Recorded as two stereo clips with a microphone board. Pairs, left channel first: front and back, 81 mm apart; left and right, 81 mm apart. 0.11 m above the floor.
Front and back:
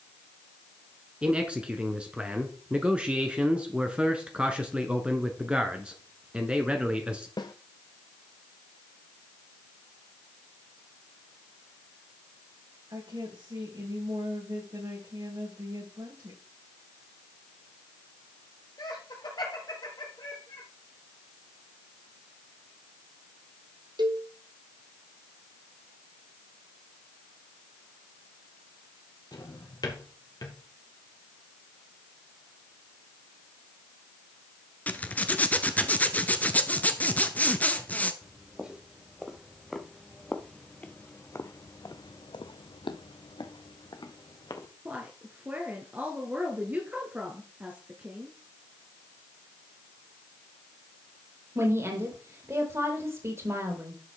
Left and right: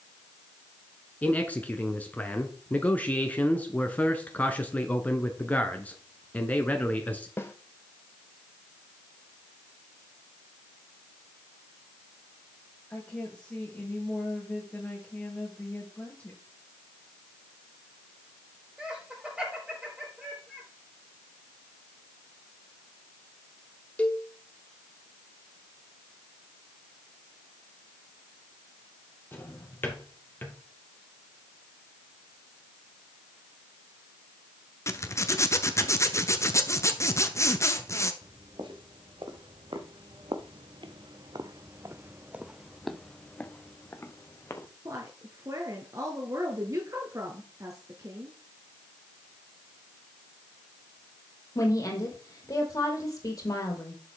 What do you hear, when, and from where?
1.2 s a man speaking: 125° left, 1.1 m
7.4 s a snare drum: 30° left, 1.1 m
12.9 s a woman speaking: 165° left, 5 m
18.8 s laughter: 10° right, 4 m
24.0 s a cowbell: 160° left, 1.3 m
29.3 s a drawer: 30° left, 2 m
34.9 s a zipper: 60° left, 0.9 m
38.2 s footsteps: 100° right, 2.5 m; by 44.7 s 35° left, 1.7 m
44.9 s a woman speaking: 115° right, 1.6 m
51.5 s a woman speaking: 130° left, 3.5 m